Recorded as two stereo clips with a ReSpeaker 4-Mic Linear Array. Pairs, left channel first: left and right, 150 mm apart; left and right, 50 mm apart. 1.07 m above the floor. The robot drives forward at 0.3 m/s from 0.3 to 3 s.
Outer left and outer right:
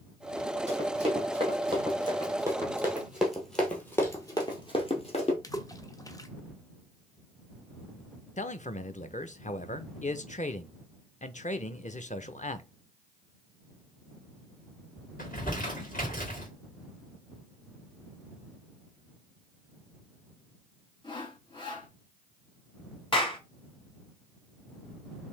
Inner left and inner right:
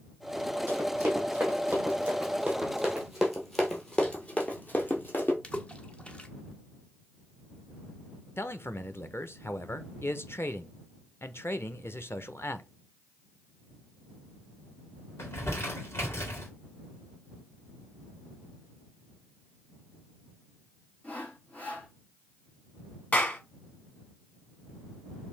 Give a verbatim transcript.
Selling fermented liquors, however, is trading, and trading is a social act.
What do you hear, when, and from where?
0.7 s running footsteps: 50° right (ahead or behind), 2.5 m; by 5.3 s 45° left (ahead or behind), 1.9 m
5.4 s a splash: 25° left (ahead or behind), 0.6 m
8.4 s a man speaking: 55° left (ahead or behind), 0.5 m
15.2 s crumpling: 65° left (ahead or behind), 2.0 m
21.0 s sawing: 30° left (ahead or behind), 1.8 m
23.1 s a clap: 35° left (ahead or behind), 1.0 m